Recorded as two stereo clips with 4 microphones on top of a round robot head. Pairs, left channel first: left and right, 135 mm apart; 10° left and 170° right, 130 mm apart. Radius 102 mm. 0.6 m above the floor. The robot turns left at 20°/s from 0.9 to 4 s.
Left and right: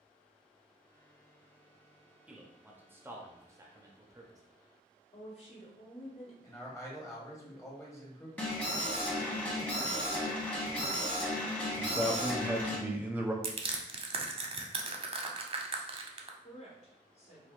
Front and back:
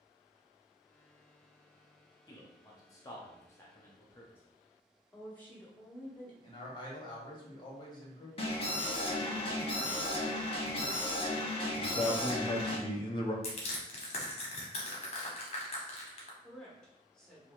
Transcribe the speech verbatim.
You don't want to install a sacramental courtesy. Oh, if she'd only been... In our idle hours, we always improve. That one had to be in the... Correct, said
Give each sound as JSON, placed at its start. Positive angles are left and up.
{"t": 2.3, "sound": "a man speaking", "azimuth_deg": -15, "distance_m": 0.7}
{"t": 5.1, "sound": "a woman speaking", "azimuth_deg": 80, "distance_m": 1.6}
{"t": 6.4, "sound": "a man speaking", "azimuth_deg": 35, "distance_m": 1.3}
{"t": 8.4, "sound": "an alarm", "azimuth_deg": 15, "distance_m": 1.1}
{"t": 11.8, "sound": "a man speaking", "azimuth_deg": -15, "distance_m": 0.7}
{"t": 13.4, "sound": "crushing", "azimuth_deg": -45, "distance_m": 0.6}
{"t": 16.4, "sound": "a woman speaking", "azimuth_deg": 90, "distance_m": 1.6}